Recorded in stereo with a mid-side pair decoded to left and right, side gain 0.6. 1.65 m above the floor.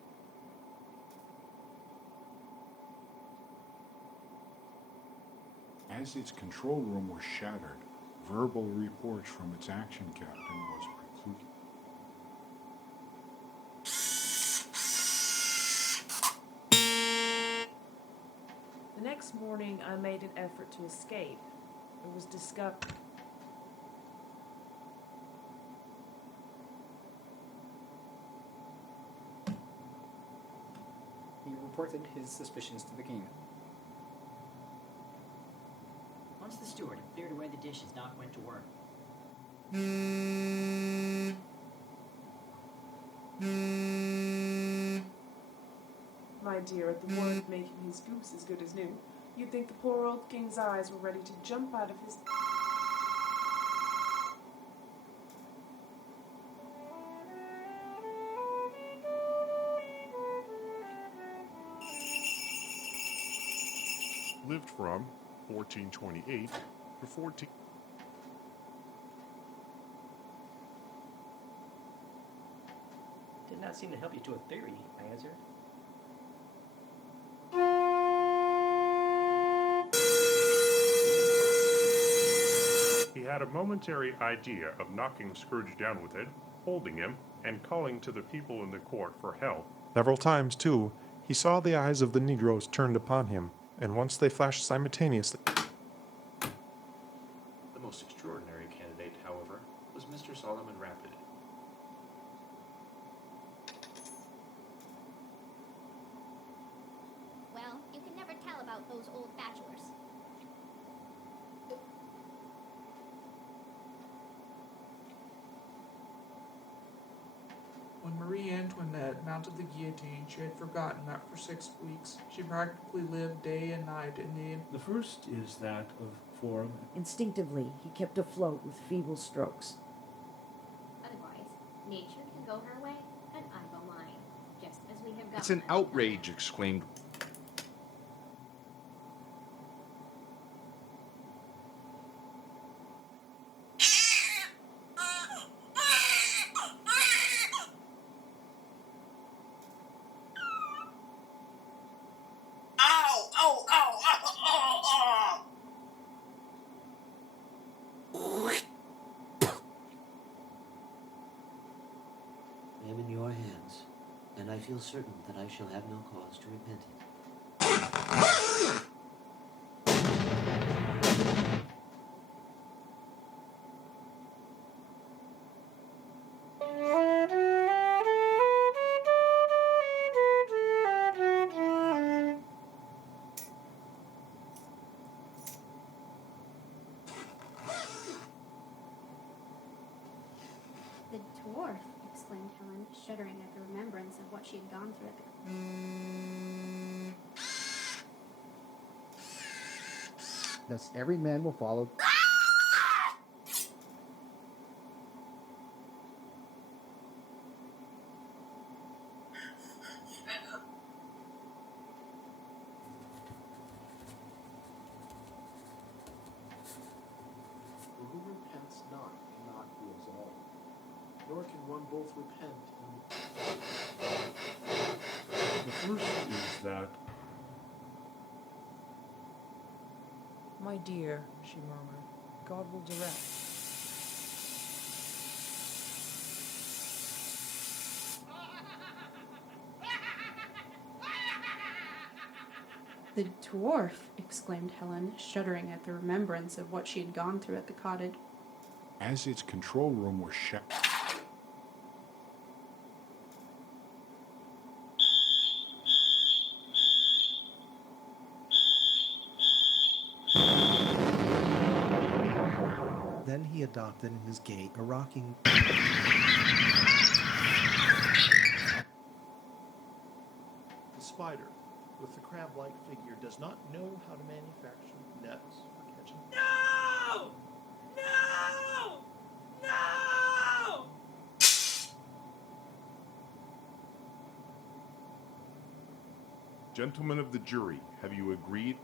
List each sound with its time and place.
5.9 s a man speaking: 15° right, 2.5 m; by 11.3 s 75° left, 2 m
10.3 s a cat meowing: 10° right, 5.5 m
13.8 s a camera shutter: 15° right, 1.3 m
16.7 s a guitar: 15° left, 1.0 m
19.0 s a woman speaking: 65° left, 1.6 m
22.8 s snoring: 10° right, 5.5 m
29.5 s a thud: 35° right, 3.5 m
31.4 s a man speaking: 25° right, 3 m
36.4 s a man speaking: 10° right, 5 m
39.7 s a phone buzzing: 20° right, 1.1 m
46.4 s a woman speaking: 70° left, 3 m
52.3 s a phone ringing: 45° right, 3.5 m
56.6 s a flute: 5° left, 4.5 m
61.8 s a bell: 40° left, 2.5 m
64.4 s a man speaking: 65° left, 0.6 m
66.5 s a microwave: 30° right, 3.5 m
73.4 s a man speaking: 70° right, 2 m
77.5 s a flute: 55° left, 1.8 m
79.9 s an alarm: 15° left, 0.9 m
83.2 s a man speaking: 10° right, 1.7 m
90.0 s a man speaking: 15° right, 0.6 m
95.5 s a cupboard door: 30° left, 1.2 m
97.7 s a man speaking: 5° right, 5 m
103.7 s a dropped coin: 65° left, 3.5 m
107.5 s a woman speaking: 30° right, 2.0 m
111.7 s a cowbell: 65° left, 2 m
118.0 s a woman speaking: 25° left, 4.5 m
124.7 s a man speaking: 55° left, 3 m
127.0 s a woman speaking: 5° right, 1.0 m
131.0 s a woman speaking: 70° left, 3.5 m
135.4 s a man speaking: 55° left, 1.3 m
137.0 s crushing: 30° left, 2 m
143.8 s a baby crying: 50° right, 3.5 m
150.3 s a cat meowing: 5° left, 4 m
152.8 s a shout: 65° left, 3 m
158.1 s throat clearing: 30° right, 1.0 m
162.8 s a man speaking: 45° right, 3 m
167.6 s a zipper: 60° left, 1.6 m
169.9 s an explosion: 35° left, 2.5 m
176.6 s a flute: 55° right, 0.6 m
183.4 s keys jangling: 35° right, 2 m
187.1 s a zipper: 60° left, 2.5 m
191.1 s a woman speaking: 35° left, 3.5 m
195.4 s a phone buzzing: 35° left, 3.5 m
197.4 s a camera shutter: 35° left, 1.0 m
200.7 s a man speaking: 10° left, 0.6 m
202.0 s a scream: 60° right, 1.3 m
203.5 s cutlery clinking: straight ahead, 2.5 m
209.3 s breathing: 10° right, 5 m
212.8 s writing: 25° left, 3 m
218.0 s a man speaking: 55° left, 3.5 m
223.1 s breathing: 5° left, 3.5 m
225.6 s a man speaking: straight ahead, 3.5 m
227.1 s an explosion: 20° left, 3.5 m
230.6 s a woman speaking: 45° left, 1.1 m
232.9 s frying: 70° left, 3 m
238.3 s laughter: 20° right, 2.5 m
243.2 s a woman speaking: 25° right, 2.5 m
249.0 s a man speaking: 60° right, 0.8 m
250.7 s a splash: 40° left, 4 m
255.0 s a fire alarm: 55° left, 3.5 m
260.4 s an explosion: 30° right, 1.9 m
263.2 s a man speaking: 50° right, 1.0 m
265.4 s a bird: 25° left, 0.6 m
271.0 s a man speaking: 30° right, 1.5 m
276.3 s a scream: 55° left, 2.5 m
281.4 s breaking glass: 60° left, 3.5 m
286.8 s a man speaking: 70° left, 0.8 m